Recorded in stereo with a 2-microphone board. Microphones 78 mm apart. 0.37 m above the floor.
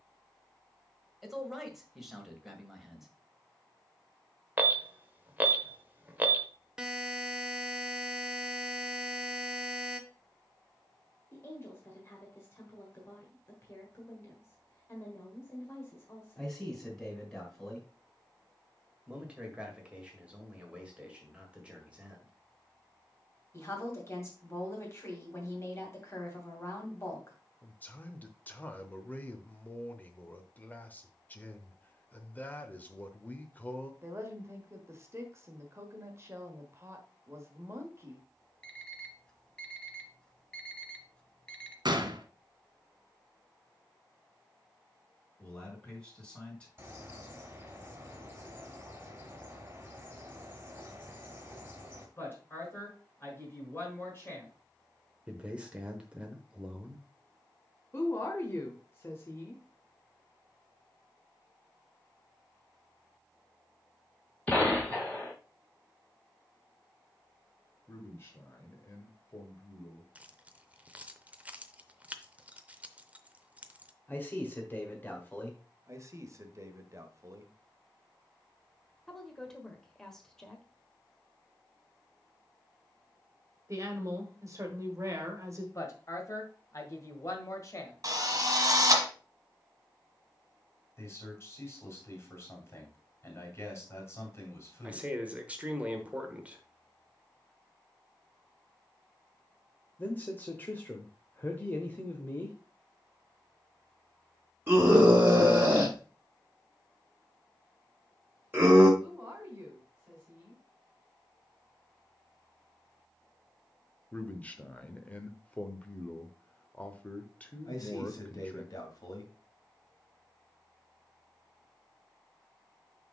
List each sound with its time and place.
1.2 s a man speaking: 5° right (ahead or behind), 1.6 m
4.6 s an alarm: 25° right (ahead or behind), 0.8 m
6.8 s a buzzer: 10° right (ahead or behind), 0.8 m
11.3 s a woman speaking: 30° left (ahead or behind), 1.6 m
16.4 s a man speaking: 10° left (ahead or behind), 2.5 m
19.1 s a man speaking: 15° right (ahead or behind), 1.7 m
23.5 s a woman speaking: 35° left (ahead or behind), 2.5 m
27.6 s a man speaking: 20° left (ahead or behind), 0.8 m
34.0 s a woman speaking: 35° right (ahead or behind), 1.3 m
38.6 s an alarm clock: 10° left (ahead or behind), 1.1 m
41.9 s a gunshot: 70° right (ahead or behind), 0.8 m
45.4 s a man speaking: 15° left (ahead or behind), 3.5 m
46.8 s a bird: 30° right (ahead or behind), 2.5 m
52.2 s a woman speaking: 30° left (ahead or behind), 4 m
55.3 s a man speaking: 15° right (ahead or behind), 0.9 m
57.9 s a woman speaking: 30° left (ahead or behind), 1.0 m
64.5 s a gunshot: 20° left (ahead or behind), 3 m
67.9 s a man speaking: 30° left (ahead or behind), 1.4 m
70.2 s keys jangling: 20° right (ahead or behind), 0.6 m
74.1 s a man speaking: 25° left (ahead or behind), 1.6 m
75.9 s a man speaking: 40° right (ahead or behind), 1.0 m
79.1 s a woman speaking: 5° left (ahead or behind), 1.3 m
83.7 s a woman speaking: 40° right (ahead or behind), 1.6 m
85.8 s a woman speaking: 40° left (ahead or behind), 1.5 m
88.0 s a drill: 50° right (ahead or behind), 1.6 m
91.0 s a man speaking: 30° left (ahead or behind), 3 m
94.8 s a man speaking: 15° right (ahead or behind), 1.1 m
100.0 s a man speaking: 25° left (ahead or behind), 0.9 m
104.7 s a scream: 25° right (ahead or behind), 1.6 m
109.0 s a woman speaking: 25° right (ahead or behind), 2.5 m
114.1 s a man speaking: 20° left (ahead or behind), 0.8 m
117.7 s a man speaking: 50° left (ahead or behind), 1.8 m